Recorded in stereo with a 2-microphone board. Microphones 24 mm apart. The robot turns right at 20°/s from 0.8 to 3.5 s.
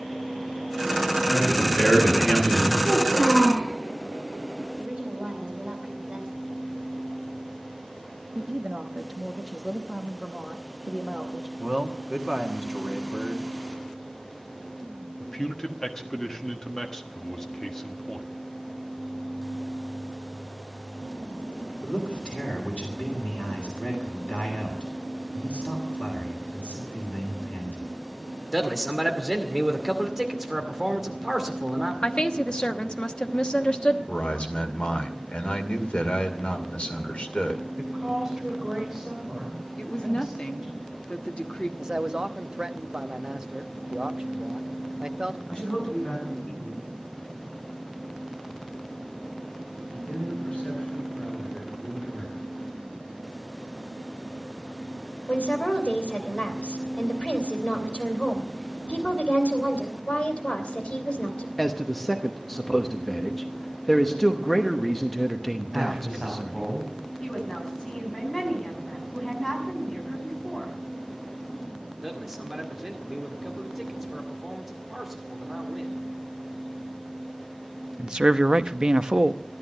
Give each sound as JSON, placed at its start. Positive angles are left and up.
{"t": 1.3, "sound": "a man speaking", "side_deg": 75, "distance_m": 7.5}
{"t": 2.8, "sound": "a child speaking", "side_deg": -10, "distance_m": 4.0}
{"t": 4.7, "sound": "a woman speaking", "side_deg": -45, "distance_m": 3.5}
{"t": 8.3, "sound": "a woman speaking", "side_deg": -35, "distance_m": 1.1}
{"t": 11.6, "sound": "a man speaking", "side_deg": -35, "distance_m": 1.4}
{"t": 15.2, "sound": "a man speaking", "side_deg": 25, "distance_m": 1.5}
{"t": 21.8, "sound": "a man speaking", "side_deg": 65, "distance_m": 3.0}
{"t": 28.5, "sound": "a man speaking", "side_deg": -10, "distance_m": 2.5}
{"t": 32.0, "sound": "a woman speaking", "side_deg": 50, "distance_m": 1.0}
{"t": 34.1, "sound": "a man speaking", "side_deg": 65, "distance_m": 2.0}
{"t": 37.8, "sound": "a woman speaking", "side_deg": -25, "distance_m": 2.5}
{"t": 39.8, "sound": "a woman speaking", "side_deg": 55, "distance_m": 1.3}
{"t": 41.8, "sound": "a man speaking", "side_deg": -35, "distance_m": 0.7}
{"t": 45.5, "sound": "a man speaking", "side_deg": 35, "distance_m": 6.0}
{"t": 49.9, "sound": "a man speaking", "side_deg": 60, "distance_m": 9.5}
{"t": 55.3, "sound": "a woman speaking", "side_deg": 80, "distance_m": 3.0}
{"t": 61.6, "sound": "a man speaking", "side_deg": 15, "distance_m": 1.0}
{"t": 65.7, "sound": "a man speaking", "side_deg": -10, "distance_m": 4.5}
{"t": 67.2, "sound": "a woman speaking", "side_deg": 25, "distance_m": 5.0}
{"t": 72.0, "sound": "a man speaking", "side_deg": -10, "distance_m": 2.0}
{"t": 78.0, "sound": "a man speaking", "side_deg": -35, "distance_m": 0.6}